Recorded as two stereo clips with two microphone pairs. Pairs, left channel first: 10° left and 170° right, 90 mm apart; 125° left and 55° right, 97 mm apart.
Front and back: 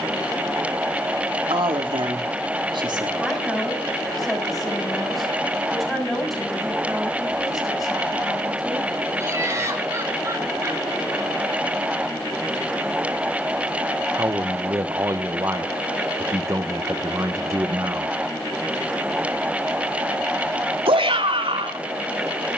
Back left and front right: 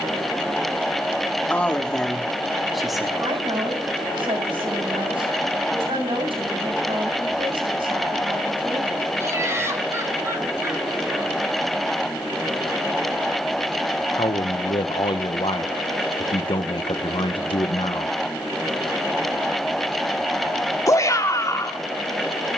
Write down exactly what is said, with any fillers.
All of them, she said. I know, said the City Mouse. But I know too that no one else looks like I do. How will you live all your life if you don't make up your mind to do it now?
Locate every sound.
1.5 s a man speaking: 155° right, 3.5 m; by 3.1 s 140° right, 3 m
3.2 s a woman speaking: 80° right, 7.5 m
9.2 s laughter: 115° right, 3.5 m
14.2 s a man speaking: 135° left, 1.1 m
20.9 s a shout: straight behind, 2.5 m